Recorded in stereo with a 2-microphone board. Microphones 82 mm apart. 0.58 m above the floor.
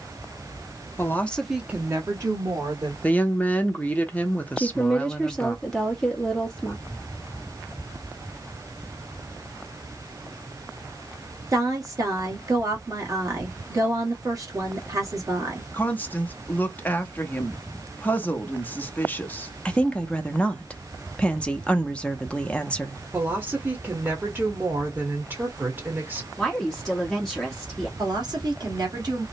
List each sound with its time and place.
1.0 s a woman speaking: 30° left (ahead or behind), 0.6 m; by 2.9 s 60° right (ahead or behind), 1.3 m
3.0 s a woman speaking: 20° left (ahead or behind), 0.7 m
4.6 s a woman speaking: 5° left (ahead or behind), 1.0 m
11.5 s a woman speaking: 45° right (ahead or behind), 1.2 m
15.7 s a woman speaking: 20° left (ahead or behind), 0.7 m
19.6 s a woman speaking: 10° left (ahead or behind), 0.6 m
23.1 s a woman speaking: 25° right (ahead or behind), 1.1 m
26.4 s a woman speaking: 5° left (ahead or behind), 1.0 m
28.0 s a woman speaking: 60° right (ahead or behind), 1.7 m